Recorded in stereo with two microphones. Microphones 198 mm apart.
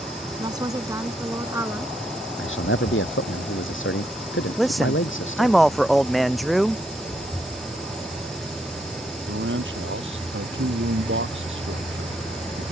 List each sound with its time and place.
0.4 s a woman speaking: 20° right (ahead or behind); by 1.9 s 10° right (ahead or behind)
2.4 s a man speaking: 80° left
4.6 s a man speaking: centre (ahead or behind)
9.3 s a man speaking: 80° right